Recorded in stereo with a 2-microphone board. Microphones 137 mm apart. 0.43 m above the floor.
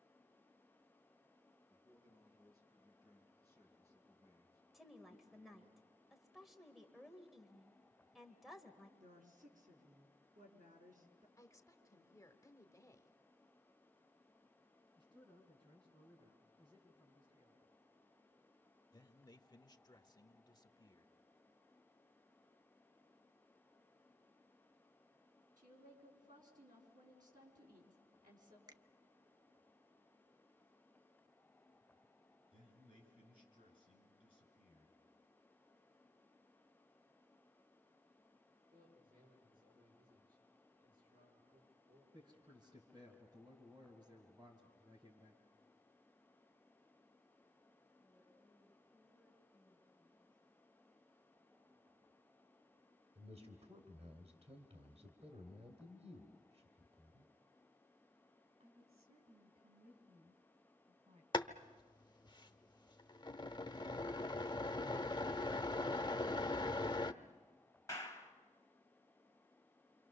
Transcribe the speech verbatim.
Timmy likes the night, especially the early evening, and doesn't like... There are six of you. What matters? I expect him here any day. He stood up and turned slowly back, as if he promised to go. Then they finished dressing and disappeared. She'll make up fast enough when it's time to eat, and so... Then they finished dressing and disappeared. Philip examined his ugly visage and strong, crooked forehead. Fixed a pretty stiff bail, but the local lawyer was there with the bondsman when I came back. And Mister Torpenhow's ten times a better man than you, she concluded. I would certainly come with you if I...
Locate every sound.
1.7 s a man speaking: 25° right (ahead or behind), 6.5 m
4.7 s a woman speaking: centre (ahead or behind), 2.0 m
9.0 s a woman speaking: 80° right, 4 m
11.4 s a woman speaking: 25° left (ahead or behind), 1.2 m
15.0 s a man speaking: 35° right (ahead or behind), 3.5 m
18.9 s a man speaking: 30° left (ahead or behind), 1.1 m
25.6 s a woman speaking: 75° right (ahead or behind), 5 m
28.7 s a finger snap: 30° right (ahead or behind), 0.6 m
32.5 s a man speaking: 70° right (ahead or behind), 6.5 m
38.7 s a man speaking: 80° right, 8.5 m
42.1 s a man speaking: 35° right (ahead or behind), 2.5 m
48.0 s a woman speaking: 10° right (ahead or behind), 8 m
53.1 s a man speaking: 50° right (ahead or behind), 2 m
58.6 s a woman speaking: 60° right (ahead or behind), 3.5 m
61.3 s boiling: 35° left (ahead or behind), 0.8 m
67.9 s a clap: 20° left (ahead or behind), 2 m